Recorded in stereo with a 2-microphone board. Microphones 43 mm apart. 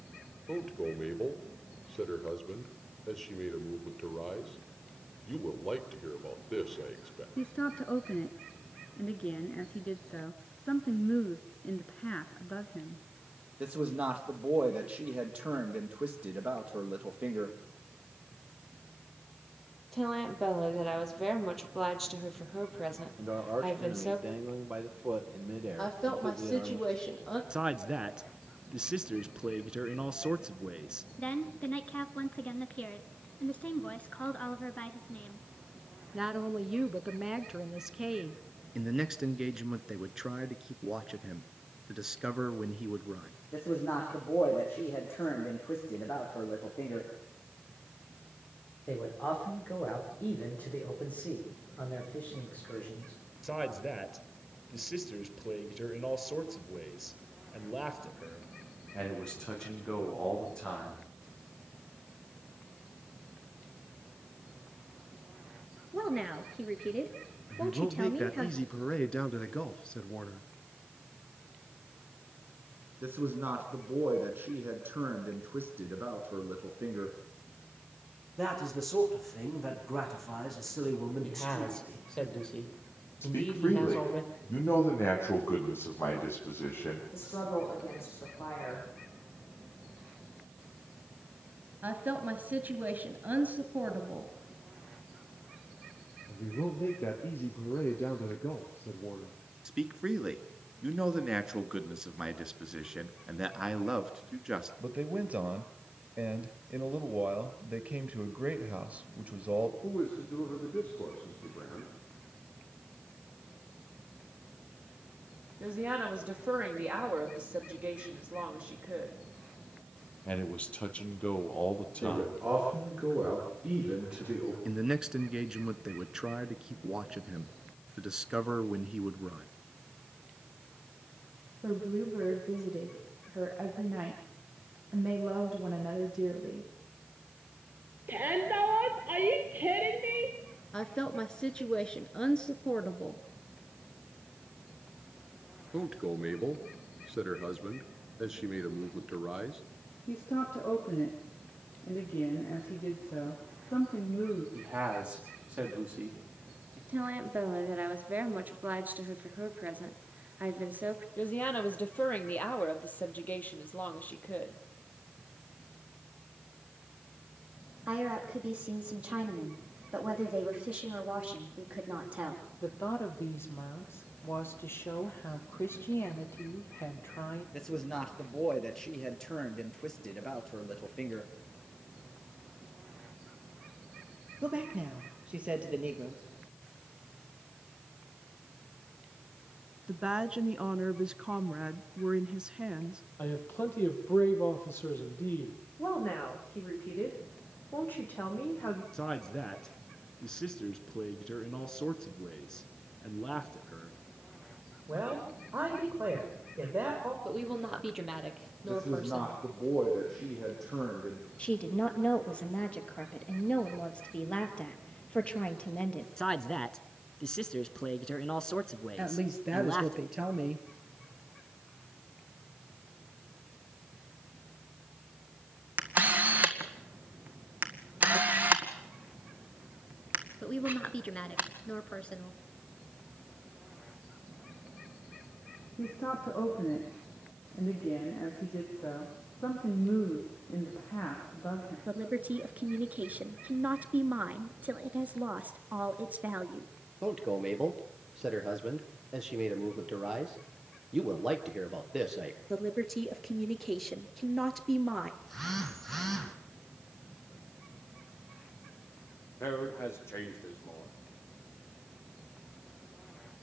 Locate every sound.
0.5 s a man speaking: 5° left (ahead or behind), 2.5 m
7.4 s a woman speaking: 25° left (ahead or behind), 1.3 m
13.6 s a man speaking: 25° right (ahead or behind), 3.5 m
19.9 s a woman speaking: 5° left (ahead or behind), 3.5 m
23.2 s a man speaking: 20° right (ahead or behind), 3 m
25.8 s a woman speaking: 15° left (ahead or behind), 5.5 m
27.5 s a man speaking: 20° right (ahead or behind), 1.1 m
31.2 s a woman speaking: 30° left (ahead or behind), 1.8 m
36.1 s a woman speaking: 10° right (ahead or behind), 1.1 m
38.8 s a man speaking: 10° right (ahead or behind), 1.3 m
43.5 s a man speaking: 65° left (ahead or behind), 5 m
48.9 s a man speaking: 35° left (ahead or behind), 8.5 m
53.4 s a man speaking: 5° right (ahead or behind), 2.5 m
58.9 s a man speaking: 20° left (ahead or behind), 8.5 m
65.9 s a woman speaking: 5° left (ahead or behind), 2 m
67.5 s a man speaking: 20° left (ahead or behind), 1.6 m
73.0 s a man speaking: 45° right (ahead or behind), 5 m
78.4 s a man speaking: 10° left (ahead or behind), 7.5 m
81.2 s a man speaking: 15° left (ahead or behind), 4 m
83.2 s a man speaking: 70° left (ahead or behind), 5.5 m
87.1 s a woman speaking: 70° left (ahead or behind), 8 m
91.8 s a woman speaking: 40° right (ahead or behind), 2 m
96.3 s a man speaking: 50° left (ahead or behind), 2.5 m
99.7 s a man speaking: 15° right (ahead or behind), 1.8 m
104.8 s a man speaking: 30° right (ahead or behind), 1.9 m
109.8 s a man speaking: 40° left (ahead or behind), 5 m
115.6 s a woman speaking: 25° right (ahead or behind), 6 m
120.2 s a man speaking: 30° left (ahead or behind), 2.5 m
122.0 s a man speaking: 20° right (ahead or behind), 9.5 m
124.7 s a man speaking: 15° right (ahead or behind), 1.1 m
131.6 s a woman speaking: 10° right (ahead or behind), 6 m
138.1 s a shout: 45° right (ahead or behind), 3 m
140.7 s a woman speaking: 15° left (ahead or behind), 1.3 m
145.7 s a man speaking: 10° right (ahead or behind), 1.8 m
150.1 s a woman speaking: 60° left (ahead or behind), 4.5 m
154.5 s a man speaking: 20° right (ahead or behind), 8.5 m
156.9 s a woman speaking: 40° right (ahead or behind), 2 m
161.2 s a woman speaking: 40° left (ahead or behind), 2.5 m
167.9 s a woman speaking: 25° right (ahead or behind), 6.5 m
172.6 s a woman speaking: 65° left (ahead or behind), 3 m
177.5 s a man speaking: 15° left (ahead or behind), 2.5 m
184.4 s a man speaking: 25° right (ahead or behind), 3 m
189.9 s a woman speaking: 20° right (ahead or behind), 1.2 m
193.2 s a man speaking: 45° left (ahead or behind), 4.5 m
195.8 s a woman speaking: 45° left (ahead or behind), 6 m
198.9 s a man speaking: 15° left (ahead or behind), 1.4 m
204.9 s a man speaking: 35° right (ahead or behind), 7.5 m
207.2 s a woman speaking: 5° right (ahead or behind), 3.5 m
208.7 s a man speaking: 10° left (ahead or behind), 5 m
211.4 s a woman speaking: 25° left (ahead or behind), 3 m
216.2 s a man speaking: 15° left (ahead or behind), 1.1 m
219.0 s a woman speaking: 10° right (ahead or behind), 2 m
225.8 s a camera shutter: 35° right (ahead or behind), 1.9 m
230.4 s a woman speaking: 25° left (ahead or behind), 1.6 m
235.8 s a woman speaking: 55° left (ahead or behind), 5 m
241.9 s a woman speaking: 40° right (ahead or behind), 1.6 m
247.0 s a man speaking: 10° right (ahead or behind), 3 m
252.5 s a woman speaking: 5° left (ahead or behind), 2.0 m
255.2 s a phone buzzing: 10° left (ahead or behind), 3 m
259.4 s a man speaking: 75° left (ahead or behind), 4.5 m